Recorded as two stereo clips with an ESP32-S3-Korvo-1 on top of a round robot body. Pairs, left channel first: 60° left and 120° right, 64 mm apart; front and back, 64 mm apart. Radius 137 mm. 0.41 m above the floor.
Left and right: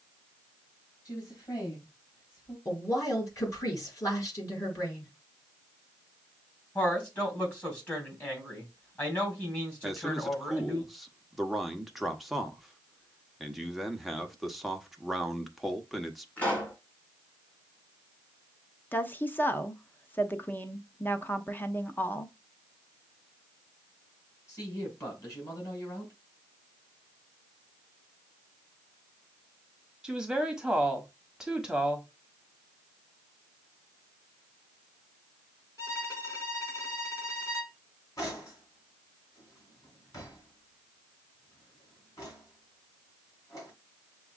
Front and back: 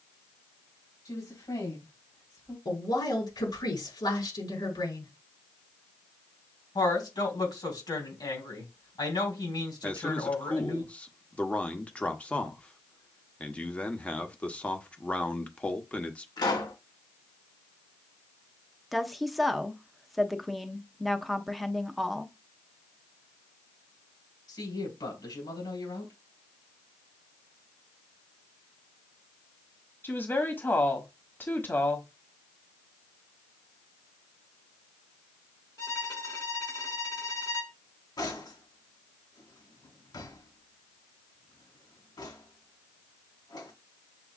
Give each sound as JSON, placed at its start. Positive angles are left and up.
{"t": 1.1, "sound": "a woman speaking", "azimuth_deg": 20, "distance_m": 3.5}
{"t": 2.6, "sound": "a woman speaking", "azimuth_deg": 15, "distance_m": 5.0}
{"t": 6.8, "sound": "a woman speaking", "azimuth_deg": 0, "distance_m": 3.5}
{"t": 9.8, "sound": "a man speaking", "azimuth_deg": -35, "distance_m": 1.2}
{"t": 16.4, "sound": "a pop", "azimuth_deg": -10, "distance_m": 1.5}
{"t": 18.9, "sound": "a woman speaking", "azimuth_deg": 90, "distance_m": 1.0}
{"t": 24.5, "sound": "a woman speaking", "azimuth_deg": 10, "distance_m": 4.5}
{"t": 30.0, "sound": "a woman speaking", "azimuth_deg": -45, "distance_m": 1.5}
{"t": 35.8, "sound": "a violin", "azimuth_deg": 25, "distance_m": 1.8}
{"t": 38.2, "sound": "cutlery clinking", "azimuth_deg": 20, "distance_m": 2.5}